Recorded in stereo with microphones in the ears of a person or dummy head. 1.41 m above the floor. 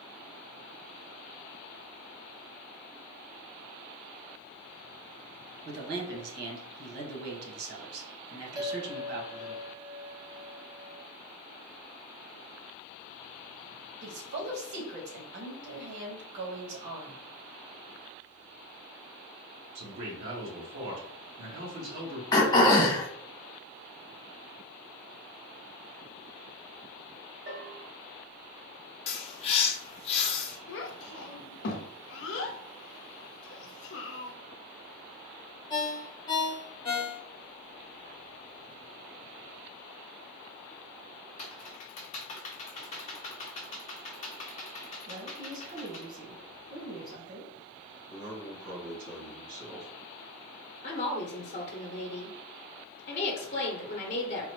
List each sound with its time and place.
5.7 s a man speaking: 55° right (ahead or behind), 1.2 m
8.6 s a bell: 20° right (ahead or behind), 0.5 m
14.0 s a woman speaking: 65° right (ahead or behind), 1.3 m
19.8 s a man speaking: 70° right (ahead or behind), 1.1 m
22.3 s throat clearing: 25° left (ahead or behind), 1.1 m
27.5 s a bell: 50° right (ahead or behind), 1.4 m
29.1 s a bird: 35° left (ahead or behind), 0.7 m
30.7 s a child speaking: 70° left (ahead or behind), 0.7 m
35.7 s a ringtone: 25° left (ahead or behind), 0.6 m
41.4 s typing on a keyboard: 40° left (ahead or behind), 0.6 m
45.1 s a woman speaking: 45° right (ahead or behind), 1.2 m
48.1 s a man speaking: 70° right (ahead or behind), 1.7 m
50.8 s a woman speaking: 40° left (ahead or behind), 0.9 m